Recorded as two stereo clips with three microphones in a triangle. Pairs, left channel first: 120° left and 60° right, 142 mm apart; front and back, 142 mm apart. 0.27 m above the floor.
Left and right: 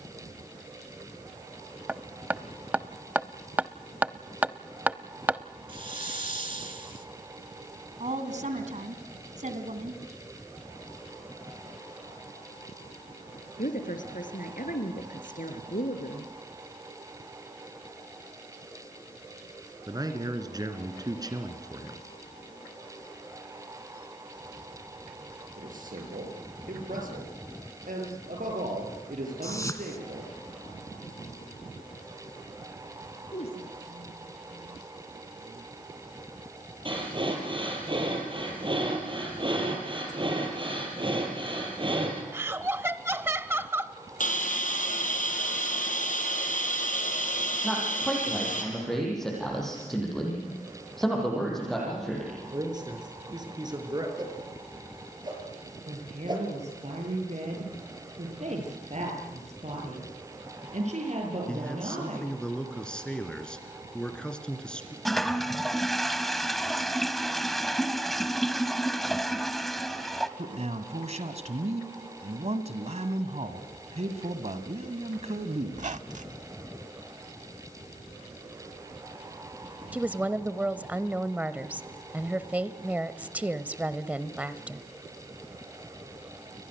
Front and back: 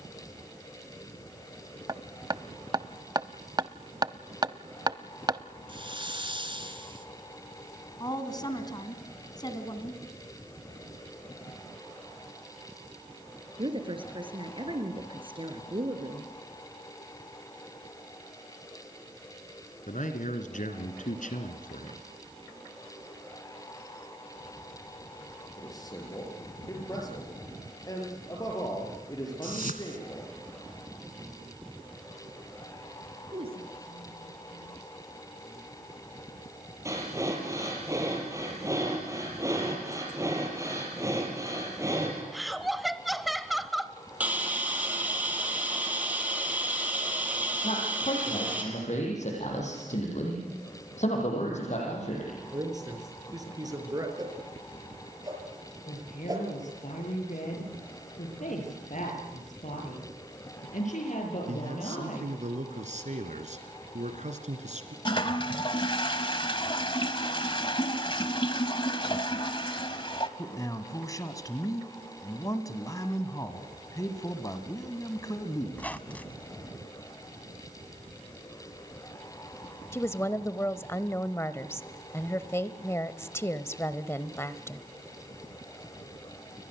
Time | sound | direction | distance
1.9 | hammering | 135° right | 0.6 m
5.7 | a hiss | 130° left | 1.1 m
8.0 | a woman speaking | 55° right | 2 m
13.6 | a woman speaking | 130° left | 3.5 m
19.9 | a man speaking | straight ahead | 2.5 m
25.6 | a man speaking | 60° right | 7 m
29.4 | a whoosh | 175° right | 1.3 m
33.3 | a woman speaking | 145° left | 3 m
36.9 | breathing | 110° right | 5 m
42.3 | laughter | 90° right | 0.9 m
44.2 | a hiss | 100° left | 3.5 m
47.6 | a man speaking | 30° left | 9.5 m
52.5 | a man speaking | 120° right | 5.5 m
54.2 | a whoosh | 120° right | 6 m
55.9 | a woman speaking | 25° right | 7 m
61.5 | a man speaking | 155° right | 3 m
65.0 | a toilet flushing | 30° left | 1.3 m
70.4 | a man speaking | 55° right | 1.9 m
75.7 | a squeak | 75° right | 0.7 m
79.9 | a woman speaking | 5° right | 0.9 m